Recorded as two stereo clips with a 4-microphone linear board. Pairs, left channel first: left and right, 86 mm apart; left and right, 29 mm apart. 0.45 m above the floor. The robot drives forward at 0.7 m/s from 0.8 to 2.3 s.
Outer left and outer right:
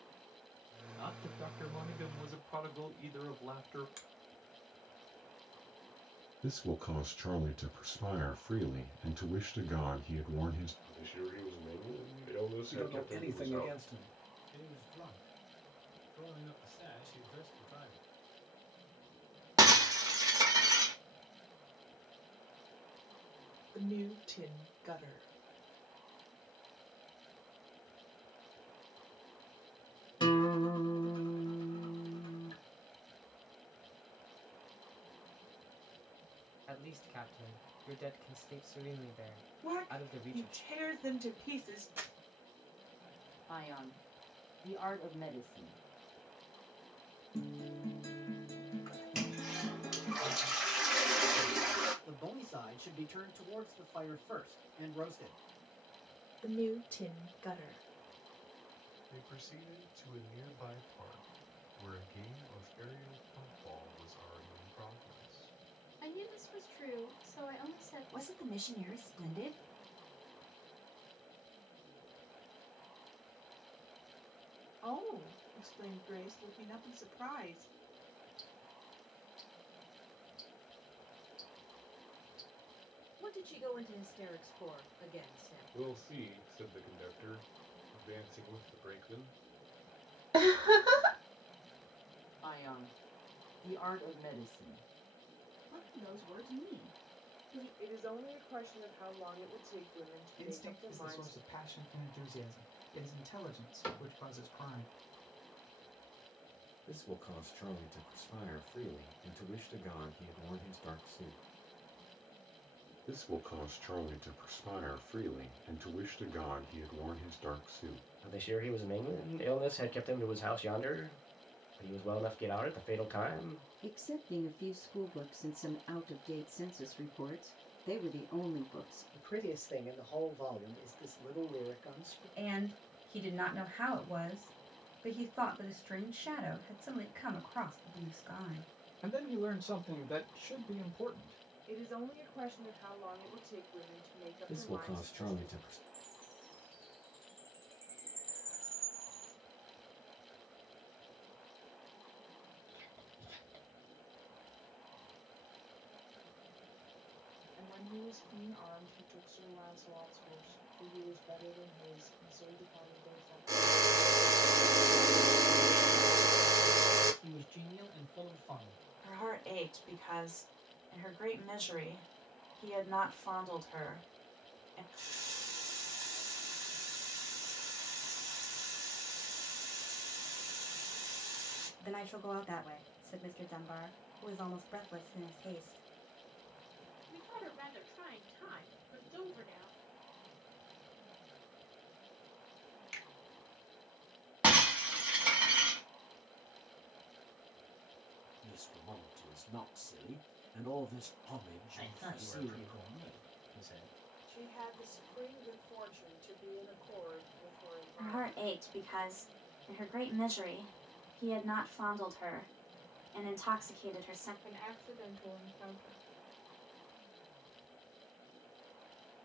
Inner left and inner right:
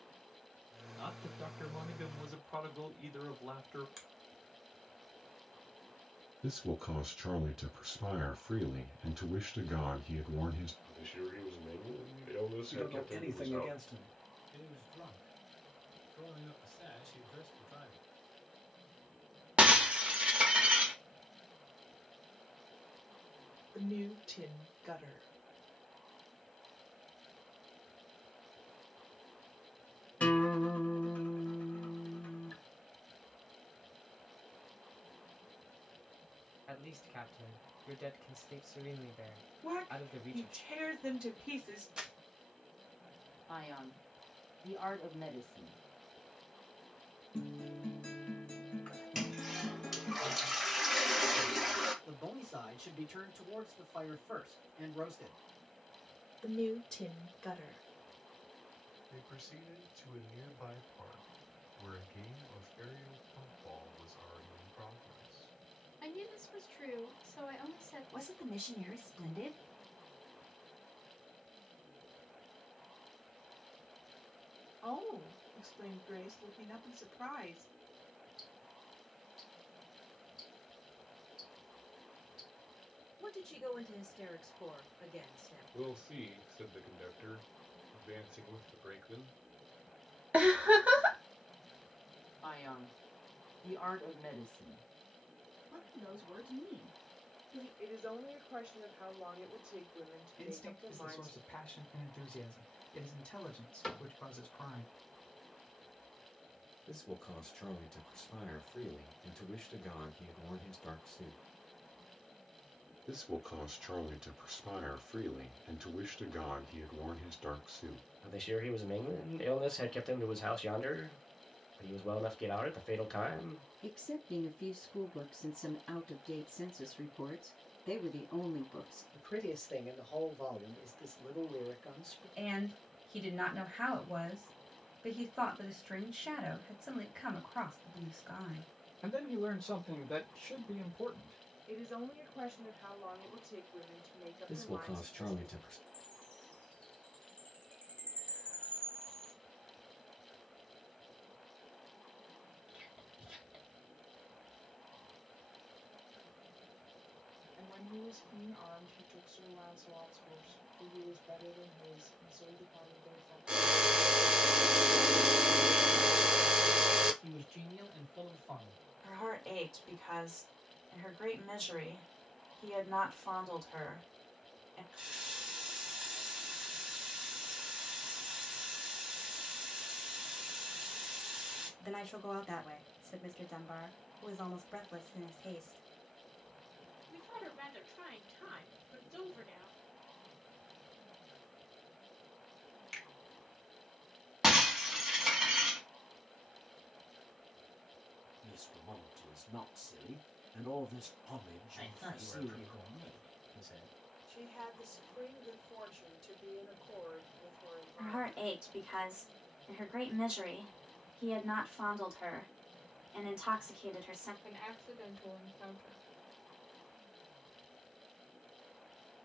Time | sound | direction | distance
1.0 | a man speaking | 15° right (ahead or behind) | 0.9 m
4.0 | a finger snap | 5° right (ahead or behind) | 1.1 m
6.4 | a man speaking | 10° right (ahead or behind) | 0.9 m
10.8 | a man speaking | 25° left (ahead or behind) | 1.3 m
12.7 | a man speaking | 5° left (ahead or behind) | 0.7 m
14.5 | a man speaking | 5° left (ahead or behind) | 2.0 m
19.6 | breaking glass | 45° right (ahead or behind) | 0.5 m
23.7 | a woman speaking | 10° right (ahead or behind) | 1.2 m
30.2 | a guitar | 65° left (ahead or behind) | 0.8 m
36.7 | a man speaking | 10° right (ahead or behind) | 0.8 m
39.6 | a woman speaking | 30° right (ahead or behind) | 1.4 m
42.0 | crumpling | 25° right (ahead or behind) | 0.6 m
43.5 | a man speaking | 20° left (ahead or behind) | 0.8 m
47.3 | a guitar | 45° left (ahead or behind) | 1.1 m
49.1 | a toilet flushing | 5° right (ahead or behind) | 0.6 m
52.0 | a man speaking | 25° right (ahead or behind) | 1.6 m
56.4 | a woman speaking | 20° left (ahead or behind) | 1.0 m
59.1 | a man speaking | 5° right (ahead or behind) | 1.9 m
66.0 | a woman speaking | 30° left (ahead or behind) | 0.9 m
68.1 | a woman speaking | 5° right (ahead or behind) | 1.0 m
74.8 | a woman speaking | 5° right (ahead or behind) | 0.8 m
78.4 | ticking | 10° right (ahead or behind) | 1.3 m
83.2 | a woman speaking | 15° left (ahead or behind) | 1.1 m
85.7 | a man speaking | 35° right (ahead or behind) | 1.0 m
90.3 | a giggle | 65° right (ahead or behind) | 0.8 m
92.4 | a man speaking | 40° left (ahead or behind) | 1.0 m
95.7 | a woman speaking | 55° right (ahead or behind) | 1.4 m
97.8 | a woman speaking | 35° right (ahead or behind) | 0.8 m
100.4 | a man speaking | 45° left (ahead or behind) | 1.1 m
103.8 | a cupboard door | 15° left (ahead or behind) | 1.2 m
106.9 | a man speaking | 25° left (ahead or behind) | 0.9 m
113.1 | a man speaking | 25° right (ahead or behind) | 0.9 m
118.2 | a man speaking | 20° left (ahead or behind) | 0.8 m
123.8 | a woman speaking | 35° left (ahead or behind) | 1.7 m
129.1 | a man speaking | 25° left (ahead or behind) | 1.1 m
132.4 | a woman speaking | 20° right (ahead or behind) | 1.5 m
139.0 | a man speaking | 15° left (ahead or behind) | 1.1 m
141.7 | a woman speaking | 10° right (ahead or behind) | 0.8 m
144.5 | a man speaking | 30° left (ahead or behind) | 0.9 m
145.9 | a chime | 40° left (ahead or behind) | 1.1 m
152.7 | whispering | 30° right (ahead or behind) | 1.0 m
157.6 | a woman speaking | 30° right (ahead or behind) | 1.2 m
163.5 | a drill | 40° right (ahead or behind) | 0.5 m
167.2 | a man speaking | 20° right (ahead or behind) | 1.7 m
169.0 | a woman speaking | 5° left (ahead or behind) | 1.5 m
174.9 | a running tap | 35° right (ahead or behind) | 0.9 m
181.8 | a woman speaking | 20° left (ahead or behind) | 0.7 m
187.1 | a woman speaking | 10° right (ahead or behind) | 1.7 m
192.9 | a finger snap | centre (ahead or behind) | 1.9 m
194.4 | breaking glass | 20° right (ahead or behind) | 0.8 m
198.4 | a man speaking | 5° right (ahead or behind) | 0.9 m
201.8 | a man speaking | 5° left (ahead or behind) | 2 m
204.3 | a woman speaking | 15° left (ahead or behind) | 1.6 m
208.0 | a woman speaking | 35° right (ahead or behind) | 1.4 m
214.4 | a woman speaking | 5° left (ahead or behind) | 1.8 m